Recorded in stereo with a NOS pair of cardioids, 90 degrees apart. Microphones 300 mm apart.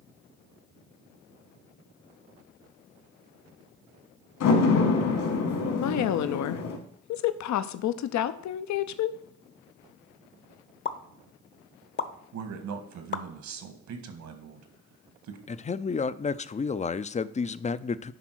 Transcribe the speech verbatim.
My Eleanor, is it possible to doubt their engagement? Were it not for villainous saltpetre, my lord. The... And Henry ought next realize that these magnitude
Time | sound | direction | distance
4.4 | a door slam | 70° left | 2.5 m
5.8 | a woman speaking | 70° left | 0.8 m
10.8 | a pop | 35° left | 0.9 m
12.3 | a man speaking | 70° right | 1.9 m
15.5 | a man speaking | 25° left | 0.5 m